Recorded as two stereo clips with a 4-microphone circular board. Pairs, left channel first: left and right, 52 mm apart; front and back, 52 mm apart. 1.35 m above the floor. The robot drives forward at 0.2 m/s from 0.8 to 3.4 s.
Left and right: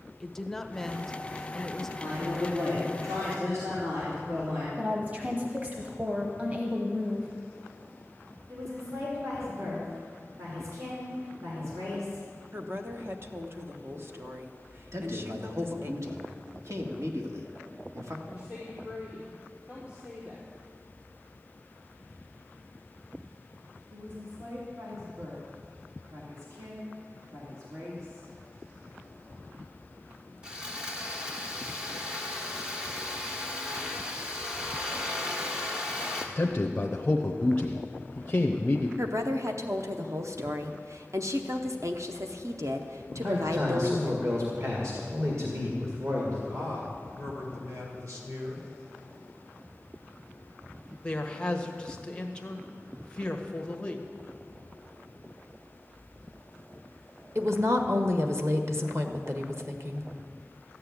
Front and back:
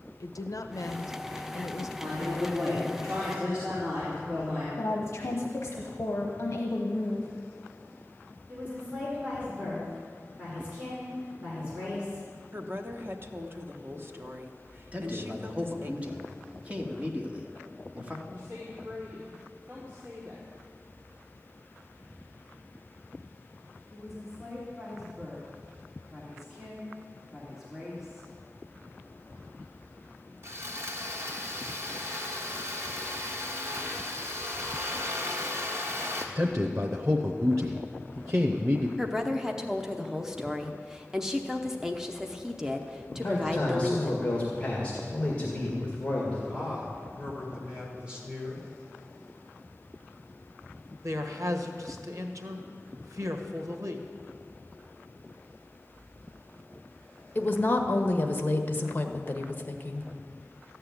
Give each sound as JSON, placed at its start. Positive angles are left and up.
{"t": 0.2, "sound": "a woman speaking", "azimuth_deg": 5, "distance_m": 0.7}
{"t": 2.0, "sound": "a man speaking", "azimuth_deg": -105, "distance_m": 3.5}
{"t": 4.8, "sound": "a woman speaking", "azimuth_deg": -30, "distance_m": 1.0}
{"t": 8.5, "sound": "a woman speaking", "azimuth_deg": -110, "distance_m": 5.5}
{"t": 12.5, "sound": "a woman speaking", "azimuth_deg": -135, "distance_m": 1.1}
{"t": 14.9, "sound": "a man speaking", "azimuth_deg": -115, "distance_m": 1.7}
{"t": 18.3, "sound": "a woman speaking", "azimuth_deg": -140, "distance_m": 4.0}
{"t": 23.9, "sound": "a woman speaking", "azimuth_deg": -95, "distance_m": 2.0}
{"t": 30.4, "sound": "sawing", "azimuth_deg": -160, "distance_m": 1.6}
{"t": 36.4, "sound": "a man speaking", "azimuth_deg": 150, "distance_m": 0.8}
{"t": 39.0, "sound": "a woman speaking", "azimuth_deg": -100, "distance_m": 0.8}
{"t": 43.1, "sound": "a man speaking", "azimuth_deg": -65, "distance_m": 2.0}
{"t": 46.5, "sound": "a man speaking", "azimuth_deg": -110, "distance_m": 3.5}
{"t": 51.0, "sound": "a man speaking", "azimuth_deg": 160, "distance_m": 1.3}
{"t": 57.4, "sound": "a woman speaking", "azimuth_deg": -55, "distance_m": 1.3}